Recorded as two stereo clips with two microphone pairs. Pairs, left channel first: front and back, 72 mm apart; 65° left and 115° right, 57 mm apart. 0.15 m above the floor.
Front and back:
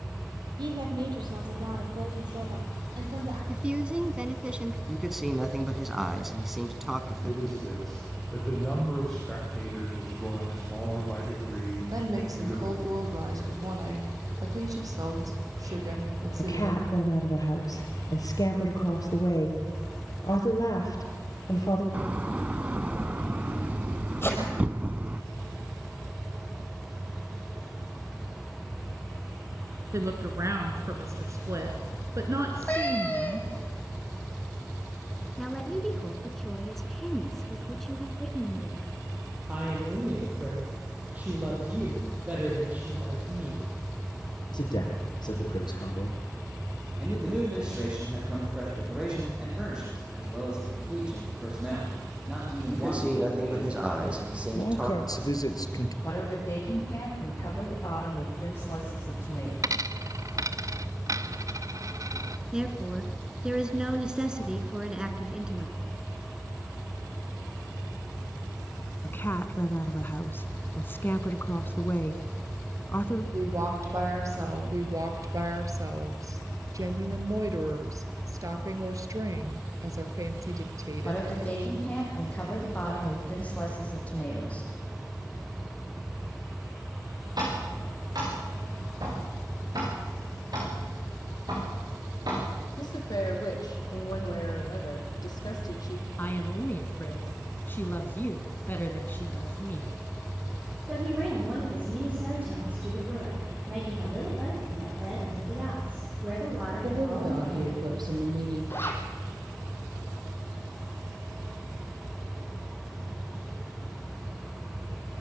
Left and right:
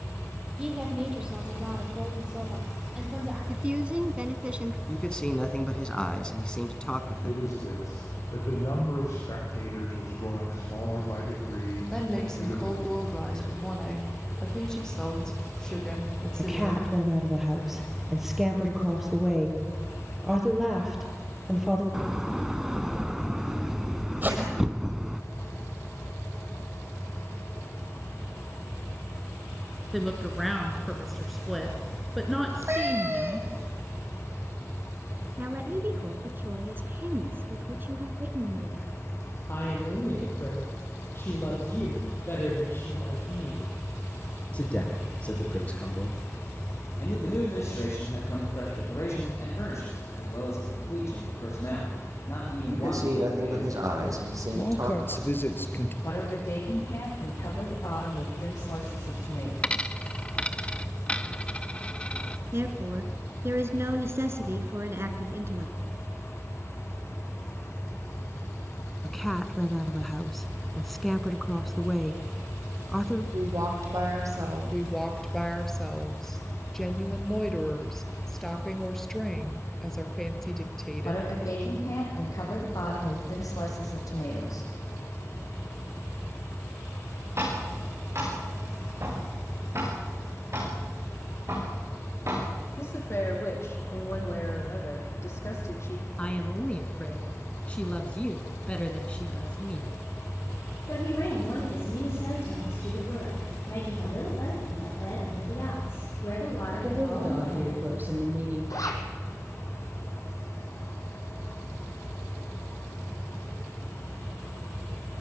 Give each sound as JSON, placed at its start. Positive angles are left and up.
{"t": 0.6, "sound": "a woman speaking", "azimuth_deg": 170, "distance_m": 5.5}
{"t": 3.5, "sound": "a woman speaking", "azimuth_deg": -135, "distance_m": 1.0}
{"t": 4.9, "sound": "a man speaking", "azimuth_deg": 100, "distance_m": 1.6}
{"t": 7.2, "sound": "a man speaking", "azimuth_deg": 85, "distance_m": 7.0}
{"t": 11.9, "sound": "a woman speaking", "azimuth_deg": 145, "distance_m": 6.5}
{"t": 16.4, "sound": "a woman speaking", "azimuth_deg": -30, "distance_m": 4.0}
{"t": 21.9, "sound": "a door slam", "azimuth_deg": 170, "distance_m": 0.7}
{"t": 24.2, "sound": "a whoosh", "azimuth_deg": -60, "distance_m": 5.5}
{"t": 29.9, "sound": "a woman speaking", "azimuth_deg": 155, "distance_m": 2.0}
{"t": 32.4, "sound": "a cat meowing", "azimuth_deg": -70, "distance_m": 2.5}
{"t": 35.4, "sound": "a woman speaking", "azimuth_deg": -85, "distance_m": 2.0}
{"t": 39.5, "sound": "a woman speaking", "azimuth_deg": 110, "distance_m": 5.5}
{"t": 44.5, "sound": "a man speaking", "azimuth_deg": 15, "distance_m": 5.0}
{"t": 47.0, "sound": "a man speaking", "azimuth_deg": 100, "distance_m": 6.5}
{"t": 52.7, "sound": "a man speaking", "azimuth_deg": -105, "distance_m": 7.0}
{"t": 54.5, "sound": "a man speaking", "azimuth_deg": 20, "distance_m": 2.5}
{"t": 56.0, "sound": "a woman speaking", "azimuth_deg": 55, "distance_m": 7.5}
{"t": 59.6, "sound": "a dropped coin", "azimuth_deg": 135, "distance_m": 1.2}
{"t": 62.5, "sound": "a woman speaking", "azimuth_deg": -105, "distance_m": 2.0}
{"t": 69.0, "sound": "a woman speaking", "azimuth_deg": -15, "distance_m": 1.2}
{"t": 73.3, "sound": "a woman speaking", "azimuth_deg": -135, "distance_m": 7.5}
{"t": 74.7, "sound": "a woman speaking", "azimuth_deg": 150, "distance_m": 2.5}
{"t": 81.0, "sound": "a woman speaking", "azimuth_deg": 70, "distance_m": 7.5}
{"t": 87.4, "sound": "tapping", "azimuth_deg": -155, "distance_m": 10.0}
{"t": 92.8, "sound": "a woman speaking", "azimuth_deg": 30, "distance_m": 6.0}
{"t": 96.2, "sound": "a woman speaking", "azimuth_deg": 25, "distance_m": 1.6}
{"t": 100.9, "sound": "a woman speaking", "azimuth_deg": 110, "distance_m": 9.0}
{"t": 106.8, "sound": "a woman speaking", "azimuth_deg": -170, "distance_m": 6.0}
{"t": 108.7, "sound": "a zipper", "azimuth_deg": 60, "distance_m": 3.0}